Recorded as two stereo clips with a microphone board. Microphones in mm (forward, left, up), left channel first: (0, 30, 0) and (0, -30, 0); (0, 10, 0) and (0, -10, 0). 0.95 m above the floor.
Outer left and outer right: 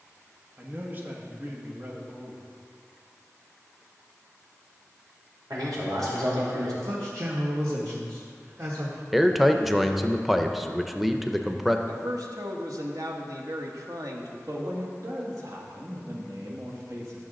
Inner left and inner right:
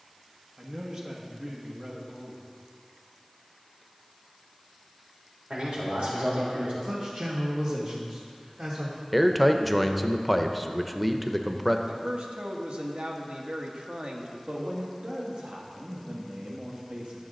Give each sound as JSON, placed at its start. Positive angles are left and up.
{"t": 0.6, "sound": "a man speaking", "side_deg": -30, "distance_m": 1.3}
{"t": 5.5, "sound": "a man speaking", "side_deg": -80, "distance_m": 4.0}
{"t": 6.8, "sound": "a man speaking", "side_deg": -55, "distance_m": 1.1}
{"t": 9.1, "sound": "a man speaking", "side_deg": 0, "distance_m": 0.6}
{"t": 11.9, "sound": "a man speaking", "side_deg": -70, "distance_m": 1.2}
{"t": 14.5, "sound": "a man speaking", "side_deg": -60, "distance_m": 1.9}